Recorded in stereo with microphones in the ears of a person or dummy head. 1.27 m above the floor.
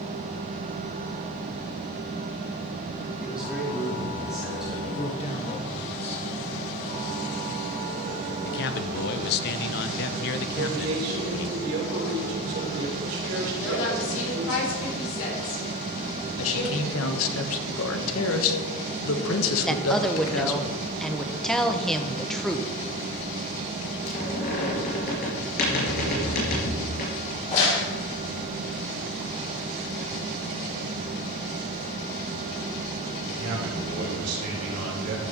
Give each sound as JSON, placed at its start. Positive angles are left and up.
{"t": 3.2, "sound": "a man speaking", "side_deg": -5, "distance_m": 2.0}
{"t": 4.9, "sound": "a man speaking", "side_deg": 30, "distance_m": 1.4}
{"t": 8.4, "sound": "a man speaking", "side_deg": 55, "distance_m": 0.7}
{"t": 10.5, "sound": "a woman speaking", "side_deg": -85, "distance_m": 5.0}
{"t": 13.6, "sound": "a woman speaking", "side_deg": 85, "distance_m": 4.5}
{"t": 16.4, "sound": "a man speaking", "side_deg": 75, "distance_m": 1.3}
{"t": 19.7, "sound": "a woman speaking", "side_deg": 0, "distance_m": 0.9}
{"t": 24.1, "sound": "a squeak", "side_deg": 55, "distance_m": 4.0}
{"t": 27.4, "sound": "a crack", "side_deg": 45, "distance_m": 4.0}
{"t": 33.3, "sound": "a man speaking", "side_deg": -80, "distance_m": 2.5}